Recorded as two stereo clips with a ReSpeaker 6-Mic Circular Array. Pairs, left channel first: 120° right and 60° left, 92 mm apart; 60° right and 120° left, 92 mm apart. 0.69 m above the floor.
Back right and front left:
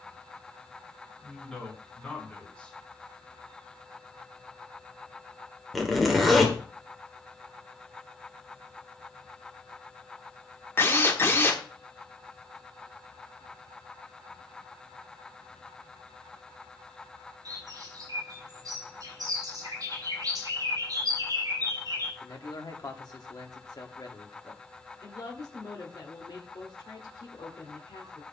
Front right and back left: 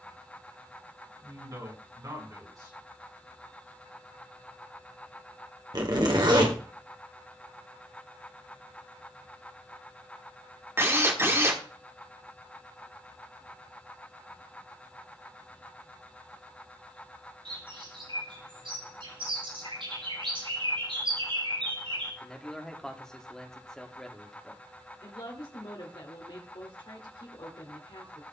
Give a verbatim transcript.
No, not those. The nebular hypothesis lends itself readily to them. If love is the motive that will make both try to keep open the path with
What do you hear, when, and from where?
1.2 s a man speaking: 165° left, 6 m
5.7 s a zipper: 150° left, 2.5 m
10.8 s a drill: straight behind, 1.6 m
17.4 s a bird: 105° left, 8 m
22.2 s a man speaking: 145° right, 1.8 m
25.0 s a woman speaking: 85° right, 1.8 m